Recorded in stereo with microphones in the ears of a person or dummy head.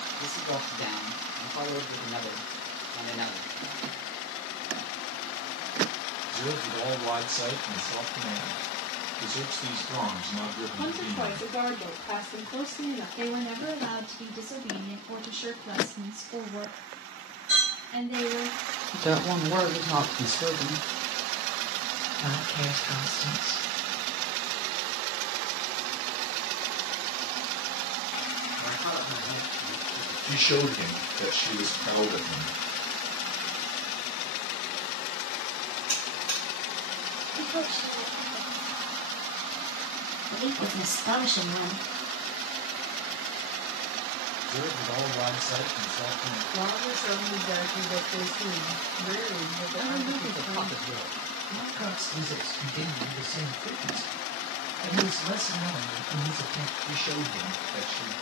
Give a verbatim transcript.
This is dropped down and followed with another and another. Observe the all-wide sight and self-command. Research these throngs now driven to Once or twice a guard boat passed them closely enough. They were never allowed to be disobedient or to shirk lessons or work. And they were... That one word was not disturbing. Not chaos constants. She showed him that she was proud of him. Because she was The leap was an astonishing one. Observed with all wide sight and self-command. Long or suddenly exactly what they seem. Rarely with the hundred of the pocket road. Alcott's visits continued the same frequency, and it was less annoying in his attempt to show him that she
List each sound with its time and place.
0.2 s a man speaking: 75° left (ahead or behind), 0.9 m
6.3 s a man speaking: 10° right (ahead or behind), 1.3 m
10.8 s a woman speaking: 25° left (ahead or behind), 0.7 m
13.2 s a woman speaking: 70° right (ahead or behind), 1.1 m
17.5 s a clink: 15° left (ahead or behind), 1.0 m
18.9 s a woman speaking: 10° right (ahead or behind), 0.6 m
22.2 s a woman speaking: 10° left (ahead or behind), 0.8 m
28.6 s a man speaking: 80° left, 0.8 m
30.2 s a man speaking: 75° left (ahead or behind), 1.2 m
35.9 s a buzzer: 25° left (ahead or behind), 1.3 m
37.4 s a woman speaking: 70° right (ahead or behind), 0.8 m
40.3 s a woman speaking: 70° right (ahead or behind), 1.0 m
44.5 s a man speaking: 45° right (ahead or behind), 0.7 m
46.5 s a woman speaking: 30° right (ahead or behind), 1.1 m
49.8 s a man speaking: 15° right (ahead or behind), 0.6 m
51.5 s a man speaking: 15° right (ahead or behind), 1.2 m
56.8 s a man speaking: 15° right (ahead or behind), 1.1 m